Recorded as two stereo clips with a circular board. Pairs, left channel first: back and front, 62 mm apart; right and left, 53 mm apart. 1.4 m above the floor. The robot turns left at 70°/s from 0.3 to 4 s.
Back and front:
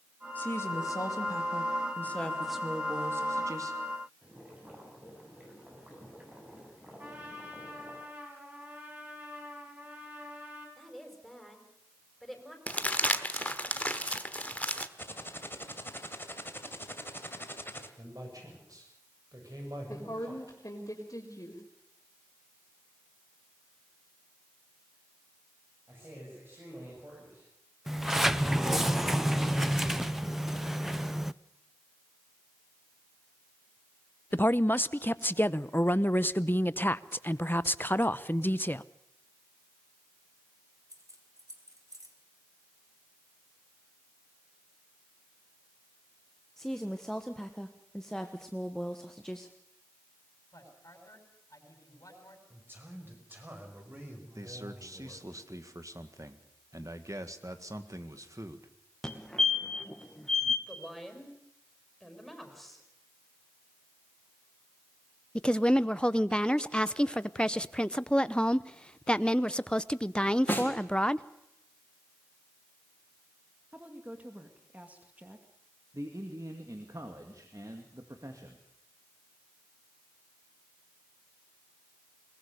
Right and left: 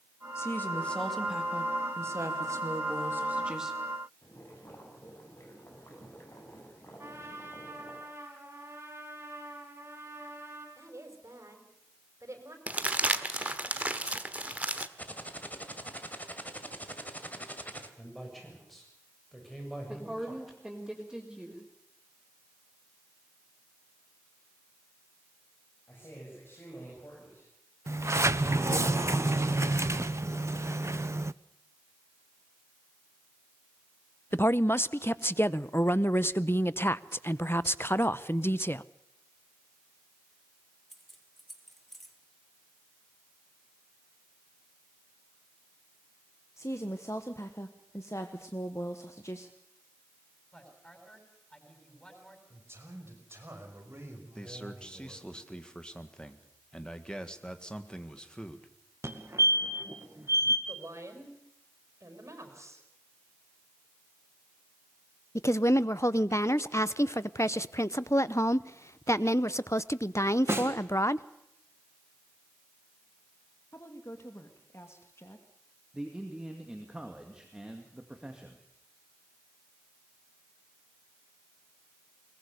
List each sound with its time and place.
0.3 s a woman speaking: 120° right, 2.5 m; by 3.8 s straight ahead, 2.5 m
4.2 s boiling: 65° right, 8.5 m
7.0 s a trumpet: 55° left, 7 m
10.8 s a woman speaking: 90° left, 5 m
12.7 s crumpling: 135° left, 1.2 m
15.0 s typing on a keyboard: 140° right, 1.8 m
18.0 s a man speaking: straight ahead, 7.5 m
19.9 s a woman speaking: 175° left, 4 m
25.9 s a man speaking: 50° right, 8.5 m
27.9 s a sliding door: 85° left, 0.5 m
34.3 s a woman speaking: 125° right, 0.6 m
40.9 s keys jangling: 5° right, 2.5 m
46.6 s a woman speaking: 95° right, 1.3 m
50.5 s a woman speaking: 165° right, 7.5 m
52.5 s a man speaking: 55° left, 5.5 m
54.4 s a man speaking: 20° right, 1.8 m
59.0 s a fire alarm: 100° left, 2.5 m
60.7 s a woman speaking: 90° left, 5 m
65.3 s a woman speaking: 105° right, 0.7 m
70.5 s a snare drum: 125° left, 3.5 m
73.7 s a woman speaking: 65° right, 2 m
75.9 s a man speaking: 15° left, 2 m